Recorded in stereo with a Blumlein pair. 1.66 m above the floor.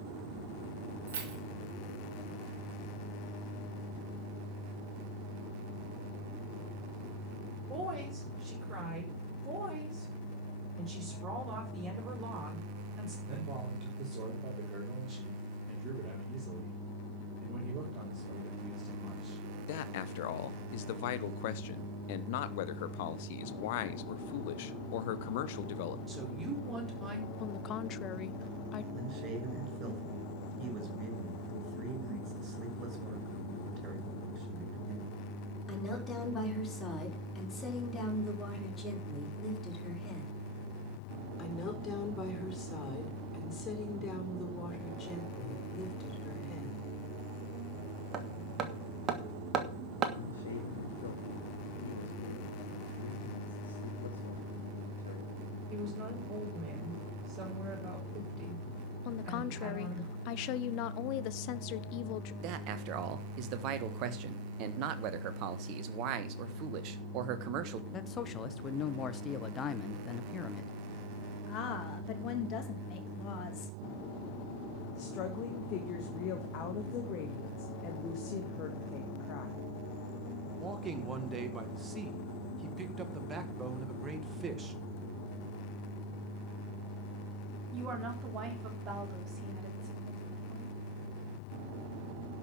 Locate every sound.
1.1 s keys jangling: 55° right, 2.5 m
7.7 s a woman speaking: 30° right, 6 m
13.3 s a man speaking: 30° right, 3.5 m
19.7 s a man speaking: 50° left, 1.0 m
26.1 s a woman speaking: 15° right, 4.5 m
27.4 s a woman speaking: 30° left, 0.6 m
28.9 s a man speaking: 35° right, 6 m
35.7 s a woman speaking: 15° left, 5.5 m
41.4 s a woman speaking: 25° left, 5 m
48.1 s hammering: 30° right, 1.5 m
50.2 s a man speaking: 65° left, 1.4 m
55.7 s a woman speaking: 30° right, 5.5 m
59.0 s a woman speaking: 40° left, 1.0 m
62.4 s a man speaking: 40° right, 1.4 m
67.9 s a man speaking: 25° left, 1.1 m
71.5 s a woman speaking: 35° left, 2.5 m
75.0 s a woman speaking: 35° left, 1.6 m
80.6 s a man speaking: 20° right, 1.9 m
87.7 s a woman speaking: 30° right, 3.5 m